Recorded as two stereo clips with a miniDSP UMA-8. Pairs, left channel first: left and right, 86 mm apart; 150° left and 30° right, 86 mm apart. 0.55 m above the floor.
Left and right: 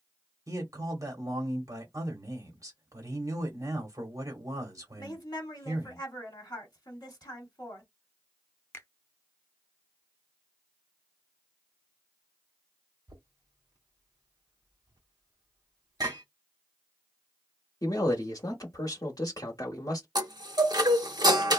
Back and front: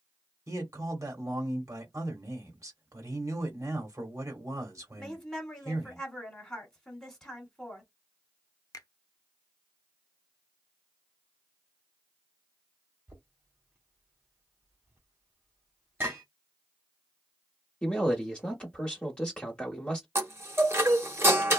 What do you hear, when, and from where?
0.5 s a man speaking: 60° right, 1.4 m
5.0 s a woman speaking: 70° left, 1.5 m
8.7 s a finger snap: 140° left, 0.6 m
13.1 s knocking: 80° right, 1.2 m
17.8 s a man speaking: 80° left, 1.0 m
20.1 s a chime: 80° right, 0.8 m